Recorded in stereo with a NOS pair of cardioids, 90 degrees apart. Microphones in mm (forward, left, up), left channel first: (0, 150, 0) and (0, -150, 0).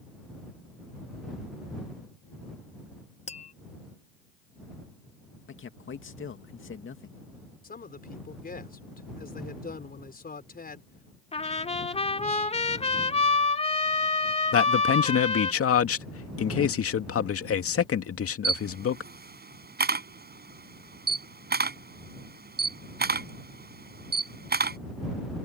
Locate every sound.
3.3 s tapping: 20° left
5.5 s a man speaking: 40° left
7.6 s a man speaking: 30° left
11.3 s a trumpet: 20° left
14.5 s a man speaking: 50° left
18.4 s a camera shutter: 35° right